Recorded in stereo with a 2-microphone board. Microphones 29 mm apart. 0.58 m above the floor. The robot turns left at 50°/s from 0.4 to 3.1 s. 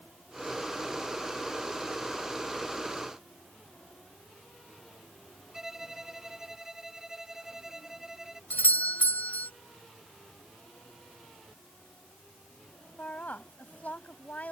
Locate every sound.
5.5 s a violin: 20° right (ahead or behind)
8.5 s a doorbell: 65° left (ahead or behind)
13.0 s a woman speaking: 65° left (ahead or behind)